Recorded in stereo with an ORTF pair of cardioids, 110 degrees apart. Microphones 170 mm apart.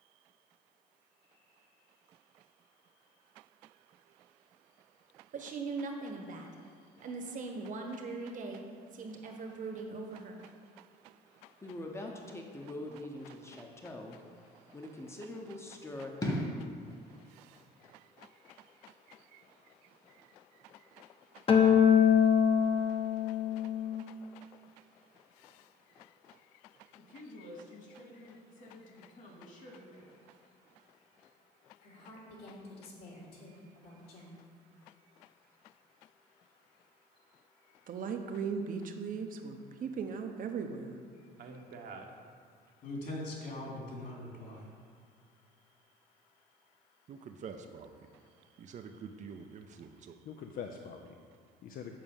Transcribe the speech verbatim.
But she knew nothing of that, and the same one dreary day seemed ever brooding over her. We were about to take the road leading to the chateau when a considerable stir The light green beech leaves were peeping out everywhere. I'm bad. The lieutenant scowled but did not reply. He'll confess, Bobby. He's had a good deal of influence. So he'll confess, Bobby. He's had a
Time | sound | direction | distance
5.3 | a woman speaking | 50° right | 1.4 m
11.6 | a woman speaking | 15° left | 0.9 m
16.2 | an explosion | 20° left | 1.4 m
21.5 | a guitar | 35° left | 0.9 m
27.0 | a woman speaking | 55° left | 2.5 m
31.8 | a woman speaking | 70° left | 2.5 m
37.9 | a woman speaking | 55° right | 0.9 m
41.4 | a man speaking | 65° right | 1.3 m
42.8 | a man speaking | 60° left | 3 m
47.1 | a man speaking | 45° right | 0.6 m
50.2 | a man speaking | 60° left | 0.6 m